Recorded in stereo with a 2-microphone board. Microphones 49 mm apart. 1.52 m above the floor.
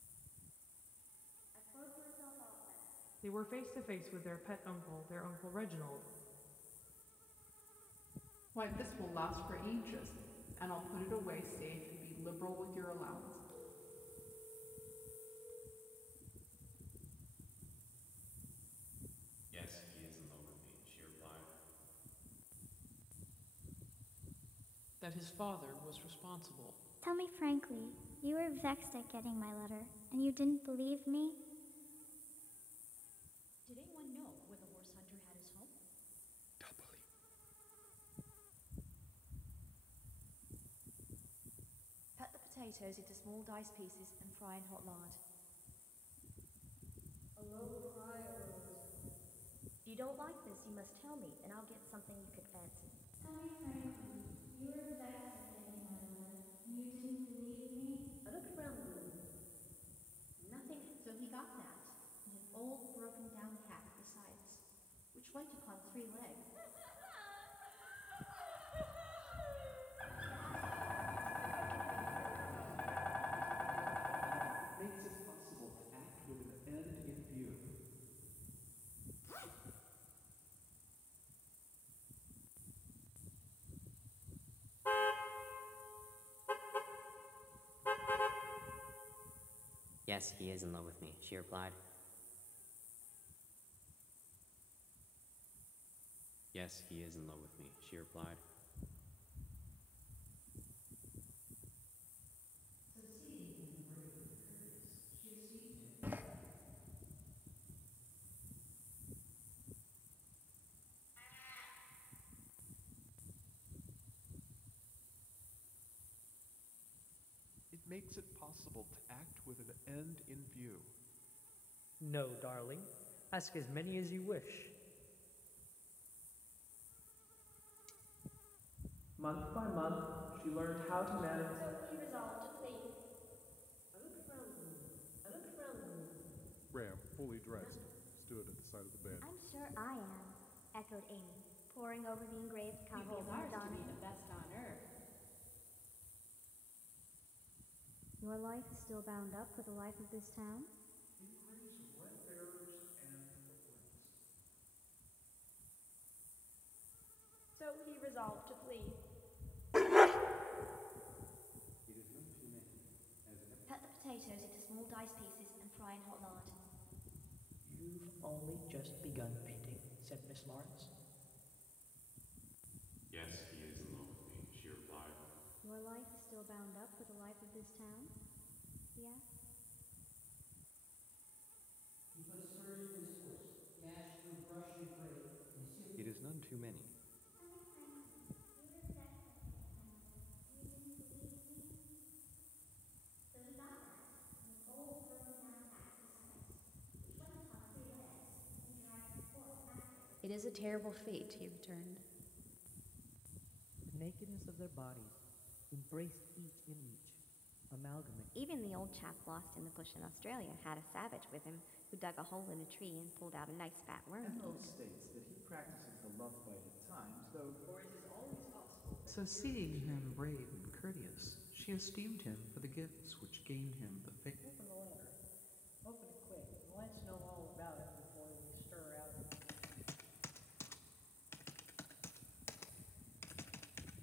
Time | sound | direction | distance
1.5 | a woman speaking | 5° left (ahead or behind) | 4 m
3.2 | a woman speaking | 30° left (ahead or behind) | 1.2 m
8.6 | a woman speaking | 60° left (ahead or behind) | 3 m
13.5 | a phone ringing | 15° right (ahead or behind) | 7.5 m
19.5 | a man speaking | 20° left (ahead or behind) | 6 m
25.0 | a woman speaking | 5° right (ahead or behind) | 1.5 m
27.0 | a woman speaking | 45° right (ahead or behind) | 0.7 m
33.7 | a woman speaking | 20° left (ahead or behind) | 2 m
36.6 | whispering | 10° left (ahead or behind) | 0.8 m
42.2 | a woman speaking | 70° right (ahead or behind) | 1.2 m
47.4 | a woman speaking | 10° left (ahead or behind) | 8 m
49.9 | a woman speaking | 45° right (ahead or behind) | 1.6 m
53.2 | a woman speaking | 10° left (ahead or behind) | 10 m
58.2 | a woman speaking | 35° left (ahead or behind) | 4 m
61.0 | a woman speaking | 40° left (ahead or behind) | 2.5 m
66.5 | laughter | 25° right (ahead or behind) | 1.8 m
70.0 | tapping | 30° left (ahead or behind) | 3.5 m
74.6 | a man speaking | 45° right (ahead or behind) | 3.5 m
79.2 | a zipper | 70° left (ahead or behind) | 1.6 m
84.8 | a car horn | 45° left (ahead or behind) | 2 m
90.1 | a man speaking | 55° right (ahead or behind) | 0.7 m
96.5 | a man speaking | 5° left (ahead or behind) | 0.6 m
102.9 | a woman speaking | 40° left (ahead or behind) | 10 m
106.0 | a door slam | 45° right (ahead or behind) | 1.3 m
111.2 | a cat meowing | 45° left (ahead or behind) | 4 m
117.7 | a man speaking | 30° right (ahead or behind) | 0.7 m
122.0 | a woman speaking | 85° left | 0.8 m
127.9 | cutlery clinking | 10° left (ahead or behind) | 1.3 m
129.2 | a woman speaking | 10° left (ahead or behind) | 3 m
131.6 | a woman speaking | 20° right (ahead or behind) | 8 m
133.9 | a woman speaking | 70° left (ahead or behind) | 5.5 m
135.2 | a woman speaking | centre (ahead or behind) | 5.5 m
136.7 | a man speaking | 70° left (ahead or behind) | 0.6 m
139.2 | a woman speaking | 45° left (ahead or behind) | 1.7 m
142.9 | a woman speaking | 55° left (ahead or behind) | 3 m
148.2 | a woman speaking | 70° right (ahead or behind) | 0.6 m
151.2 | a man speaking | 70° left (ahead or behind) | 8.5 m
157.6 | a woman speaking | 45° left (ahead or behind) | 1.8 m
159.7 | a dog barking | 10° right (ahead or behind) | 1.1 m
161.9 | a man speaking | 80° left | 3.5 m
163.7 | a woman speaking | 30° right (ahead or behind) | 2.5 m
167.7 | a man speaking | 5° right (ahead or behind) | 3 m
173.1 | a man speaking | 40° left (ahead or behind) | 5 m
175.6 | a woman speaking | 25° left (ahead or behind) | 1.1 m
182.1 | a man speaking | 5° right (ahead or behind) | 9 m
186.0 | a man speaking | 40° right (ahead or behind) | 0.8 m
187.3 | a woman speaking | 90° left | 8.5 m
193.3 | a woman speaking | 45° left (ahead or behind) | 8 m
200.2 | a woman speaking | 5° right (ahead or behind) | 1.4 m
203.9 | a man speaking | 55° left (ahead or behind) | 0.6 m
208.3 | a woman speaking | 30° left (ahead or behind) | 0.8 m
214.2 | a man speaking | 55° right (ahead or behind) | 3.5 m
217.7 | a man speaking | 65° left (ahead or behind) | 4 m
219.1 | a woman speaking | 65° left (ahead or behind) | 1.4 m
224.4 | a man speaking | 65° left (ahead or behind) | 3 m
229.3 | typing on a keyboard | 65° left (ahead or behind) | 0.8 m